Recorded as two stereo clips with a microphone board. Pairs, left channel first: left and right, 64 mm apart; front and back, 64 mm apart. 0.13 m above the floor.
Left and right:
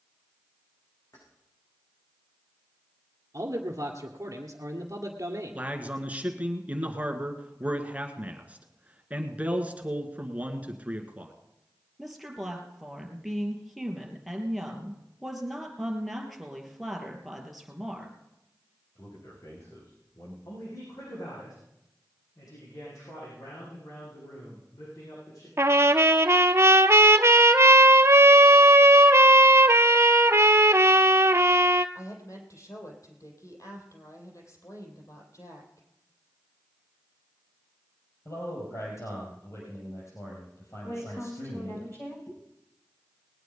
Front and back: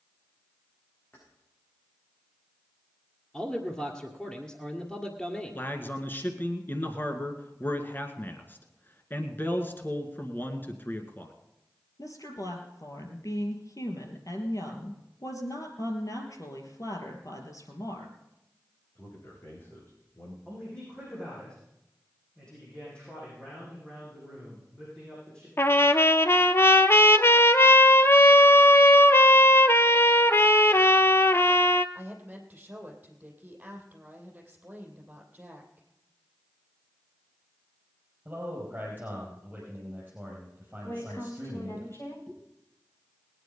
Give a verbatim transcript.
All LibriVox recordings are in the public domain. Flags on the shipping in the harbor were at half-mast, and bells tolled from one to three o'clock. Mister Blackthorne, being human and young, was not unnaturally flattered by this remark. Look at their faces. One... Only be quick about it. And he began trotting round and round the room, lifting up the chicken. I had meant to show it to Dickie after I had explained about Jack. Hello, cried Tom, awakening the next morning to find the sun streaming.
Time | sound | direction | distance
1.1 | keys jangling | 60° left | 7 m
3.3 | a man speaking | 75° right | 1.8 m
5.5 | a man speaking | 35° right | 1.7 m
12.0 | a woman speaking | straight ahead | 3 m
18.9 | a man speaking | 55° left | 8 m
20.4 | a man speaking | 75° left | 7.5 m
25.6 | a trumpet | 45° right | 0.5 m
31.9 | a woman speaking | 115° left | 3.5 m
38.2 | a man speaking | 115° left | 4.5 m
40.8 | a woman speaking | 45° left | 9.5 m
42.3 | a pop | 95° left | 3.5 m